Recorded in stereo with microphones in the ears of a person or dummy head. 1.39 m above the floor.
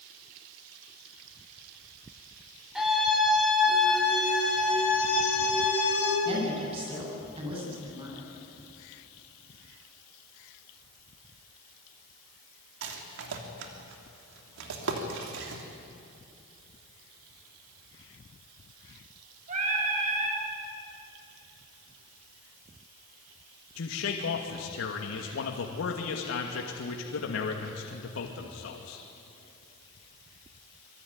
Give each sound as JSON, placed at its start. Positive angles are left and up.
{"t": 2.8, "sound": "a scream", "side_deg": 0, "distance_m": 9.0}
{"t": 6.2, "sound": "a woman speaking", "side_deg": -30, "distance_m": 10.0}
{"t": 12.8, "sound": "a rattle", "side_deg": -75, "distance_m": 3.0}
{"t": 19.5, "sound": "singing", "side_deg": -45, "distance_m": 7.0}
{"t": 23.8, "sound": "a man speaking", "side_deg": 70, "distance_m": 2.5}